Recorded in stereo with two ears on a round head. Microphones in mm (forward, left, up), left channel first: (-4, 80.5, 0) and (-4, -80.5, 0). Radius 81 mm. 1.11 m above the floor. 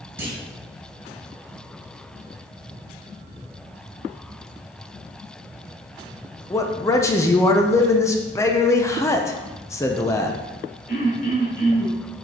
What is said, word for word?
What wretches you are to live in this beggarly hut, said the lad.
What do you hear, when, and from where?
0.2 s a clunk: 15° right (ahead or behind), 3 m
6.5 s a man speaking: 15° left (ahead or behind), 0.6 m
10.9 s throat clearing: 50° left (ahead or behind), 2 m